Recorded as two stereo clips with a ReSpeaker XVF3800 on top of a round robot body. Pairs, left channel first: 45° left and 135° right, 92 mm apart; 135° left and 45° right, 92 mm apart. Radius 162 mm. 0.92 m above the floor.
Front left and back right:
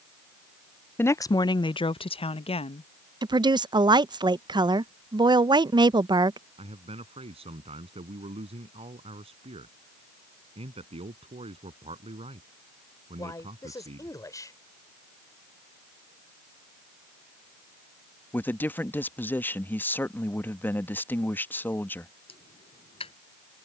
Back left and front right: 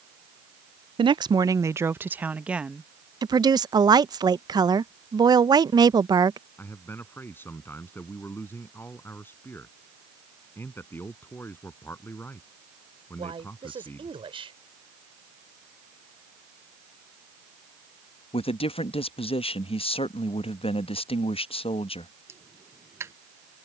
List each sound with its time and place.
1.0 s a woman speaking: 20° right; by 2.9 s 35° left
3.2 s a woman speaking: 90° right
6.6 s a man speaking: 155° right
13.2 s a man speaking: 10° right
18.3 s a man speaking: 115° left
22.3 s a pop: 20° left